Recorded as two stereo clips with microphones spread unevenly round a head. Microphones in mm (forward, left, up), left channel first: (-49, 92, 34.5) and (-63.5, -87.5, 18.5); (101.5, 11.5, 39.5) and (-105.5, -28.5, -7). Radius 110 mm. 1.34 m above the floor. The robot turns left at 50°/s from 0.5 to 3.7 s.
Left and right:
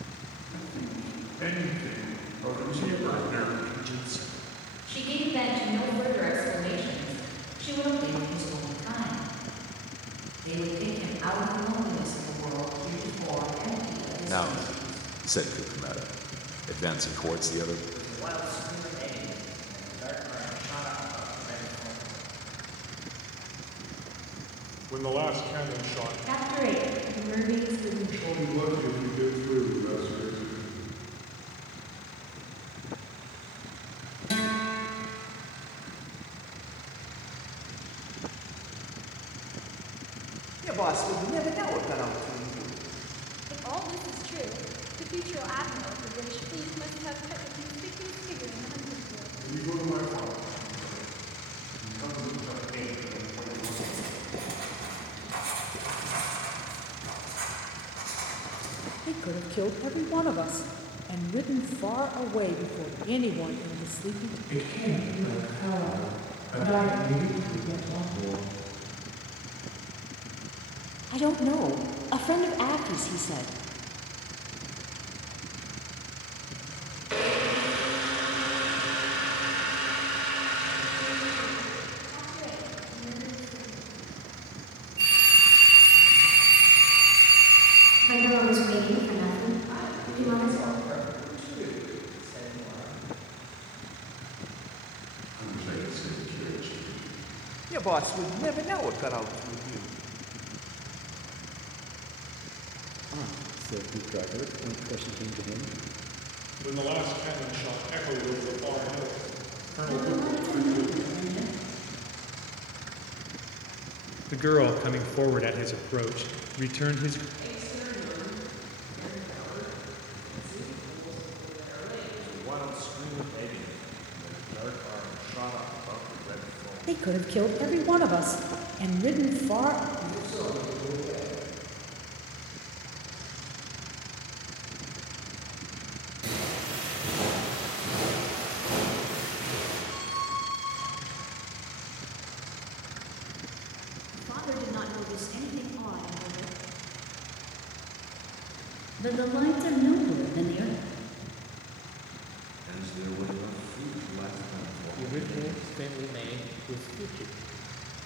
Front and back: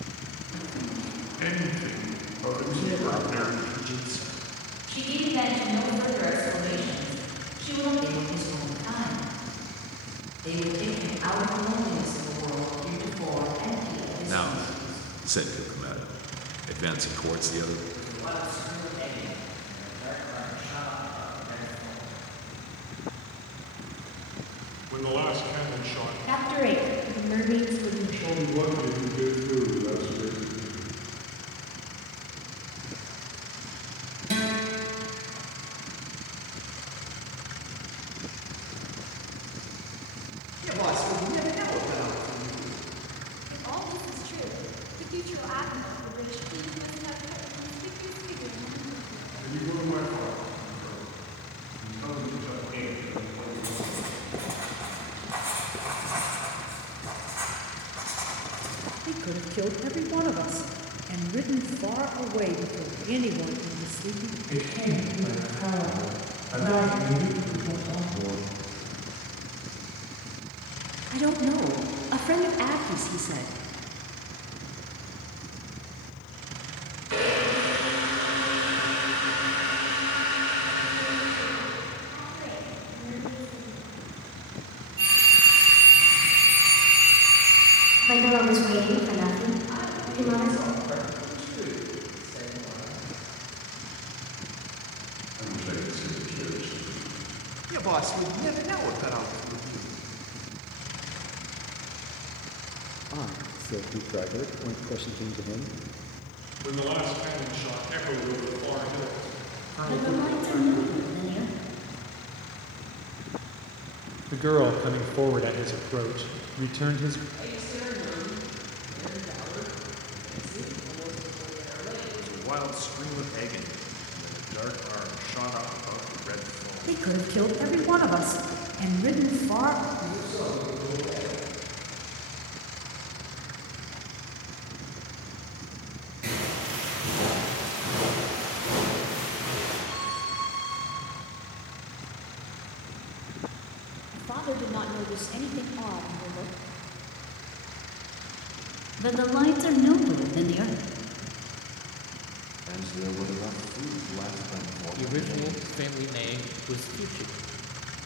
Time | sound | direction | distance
0.5 | a man speaking | 50° left | 1.3 m
2.5 | a man speaking | 60° right | 1.4 m
4.9 | a woman speaking | 170° left | 4 m
8.0 | a woman speaking | 110° right | 3.5 m
14.3 | a man speaking | 155° left | 0.6 m
17.9 | a man speaking | straight behind | 3.5 m
24.9 | a man speaking | 170° right | 1.1 m
26.3 | a woman speaking | 50° right | 1.4 m
28.1 | a man speaking | 110° right | 1.5 m
34.3 | a guitar | 130° left | 1.6 m
40.6 | a woman speaking | 165° left | 1.1 m
43.5 | a woman speaking | straight behind | 1.1 m
49.4 | a man speaking | 155° left | 3 m
53.5 | writing | 80° right | 1.1 m
59.1 | a woman speaking | 150° left | 0.6 m
64.5 | a woman speaking | 115° left | 3 m
71.1 | a woman speaking | 145° left | 0.8 m
77.1 | a blender | straight behind | 2 m
82.1 | a woman speaking | 145° left | 3 m
85.0 | a phone ringing | 100° right | 3 m
88.0 | a woman speaking | 80° right | 2 m
89.7 | a woman speaking | 175° right | 3.5 m
95.4 | a man speaking | 110° right | 3 m
97.7 | a woman speaking | 165° left | 0.7 m
103.1 | a man speaking | 65° right | 0.6 m
106.6 | a man speaking | 140° right | 1.5 m
109.8 | a woman speaking | 45° right | 1.4 m
114.3 | a man speaking | 125° left | 0.6 m
117.3 | a woman speaking | 95° right | 1.5 m
122.1 | a man speaking | 30° right | 0.8 m
126.9 | a woman speaking | 155° right | 0.8 m
129.9 | a man speaking | 170° right | 2.5 m
136.2 | footsteps | 140° right | 1.4 m
139.9 | a violin | 105° left | 1.9 m
144.1 | a woman speaking | 55° right | 0.9 m
149.0 | a woman speaking | 35° left | 0.7 m
152.7 | a man speaking | 60° right | 1.1 m
155.0 | a man speaking | 5° right | 0.5 m